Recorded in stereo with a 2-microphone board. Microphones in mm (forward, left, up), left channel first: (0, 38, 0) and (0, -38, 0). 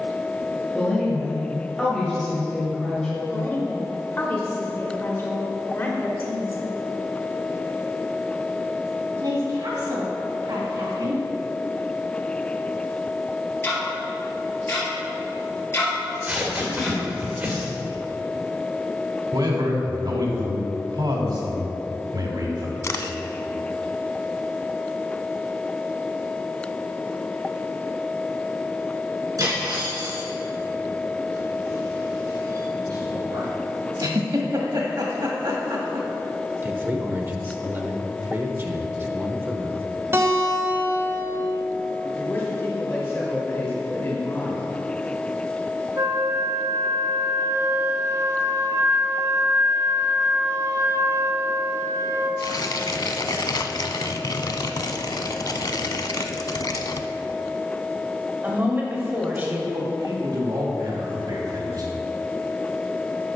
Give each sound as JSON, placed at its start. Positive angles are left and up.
{"t": 0.7, "sound": "a woman speaking", "side_deg": 5, "distance_m": 2.0}
{"t": 3.3, "sound": "a woman speaking", "side_deg": 25, "distance_m": 1.7}
{"t": 9.2, "sound": "a woman speaking", "side_deg": -65, "distance_m": 3.0}
{"t": 13.6, "sound": "ticking", "side_deg": 30, "distance_m": 3.0}
{"t": 15.9, "sound": "tape being pulled", "side_deg": -20, "distance_m": 1.7}
{"t": 19.3, "sound": "a man speaking", "side_deg": -60, "distance_m": 2.0}
{"t": 22.8, "sound": "a camera shutter", "side_deg": 40, "distance_m": 0.5}
{"t": 29.4, "sound": "cutlery clinking", "side_deg": -55, "distance_m": 2.5}
{"t": 34.0, "sound": "a giggle", "side_deg": -60, "distance_m": 1.4}
{"t": 36.6, "sound": "a man speaking", "side_deg": -30, "distance_m": 0.8}
{"t": 40.1, "sound": "a guitar", "side_deg": -35, "distance_m": 1.7}
{"t": 42.0, "sound": "a man speaking", "side_deg": 30, "distance_m": 2.5}
{"t": 46.0, "sound": "a flute", "side_deg": -45, "distance_m": 0.7}
{"t": 52.4, "sound": "tearing paper", "side_deg": 55, "distance_m": 0.5}
{"t": 58.4, "sound": "a woman speaking", "side_deg": -25, "distance_m": 1.5}
{"t": 59.7, "sound": "a man speaking", "side_deg": -60, "distance_m": 2.5}